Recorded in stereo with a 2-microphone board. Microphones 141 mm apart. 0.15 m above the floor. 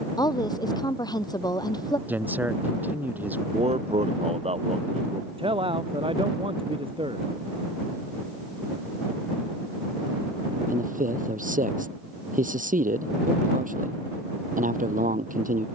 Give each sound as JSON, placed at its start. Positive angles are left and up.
{"t": 0.2, "sound": "a woman speaking", "side_deg": 30}
{"t": 2.1, "sound": "a man speaking", "side_deg": -15}
{"t": 3.5, "sound": "a man speaking", "side_deg": -50}
{"t": 5.4, "sound": "a man speaking", "side_deg": -40}
{"t": 10.7, "sound": "a man speaking", "side_deg": -75}